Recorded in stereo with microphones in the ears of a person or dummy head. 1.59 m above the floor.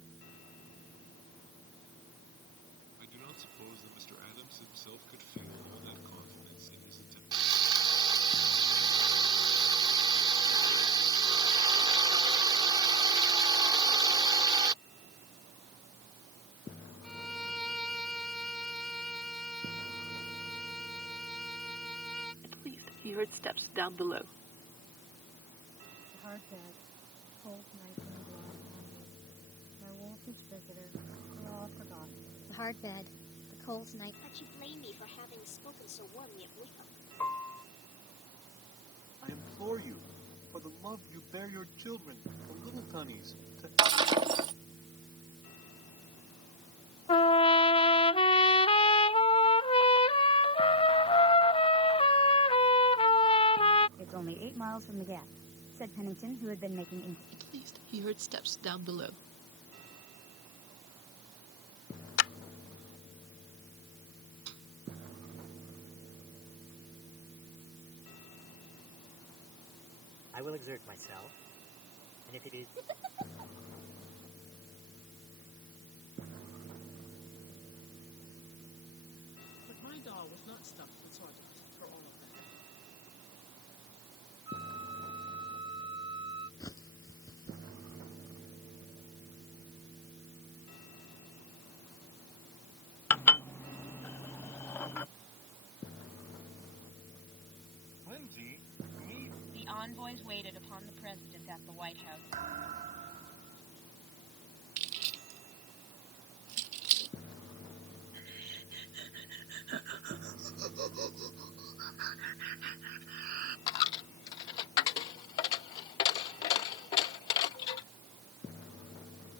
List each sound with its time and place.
3.0 s a man speaking: 60° right (ahead or behind)
7.3 s sawing: 25° right (ahead or behind)
17.0 s a violin: 5° left (ahead or behind)
22.4 s a woman speaking: 10° right (ahead or behind)
26.1 s a woman speaking: 15° right (ahead or behind)
32.5 s a woman speaking: 20° left (ahead or behind)
34.2 s a woman speaking: 40° left (ahead or behind)
37.2 s a piano: 15° left (ahead or behind)
39.2 s a man speaking: 20° right (ahead or behind)
43.8 s breaking glass: 25° right (ahead or behind)
47.1 s a trumpet: 35° left (ahead or behind)
54.0 s a woman speaking: 10° right (ahead or behind)
57.3 s a woman speaking: 80° right
62.2 s a clap: 75° left (ahead or behind)
64.5 s a microwave: 75° right (ahead or behind)
70.3 s a man speaking: 10° right (ahead or behind)
72.8 s a giggle: 25° right (ahead or behind)
79.7 s a woman speaking: 55° left (ahead or behind)
84.5 s a flute: 20° right (ahead or behind)
86.6 s a bird: 20° left (ahead or behind)
93.1 s dishes clattering: 10° left (ahead or behind)
98.0 s a man speaking: 15° right (ahead or behind)
99.5 s a woman speaking: 10° right (ahead or behind)
102.3 s a thud: 40° right (ahead or behind)
104.8 s keys jangling: 45° right (ahead or behind)
108.1 s laughter: 55° right (ahead or behind)
113.7 s a dropped coin: 25° left (ahead or behind)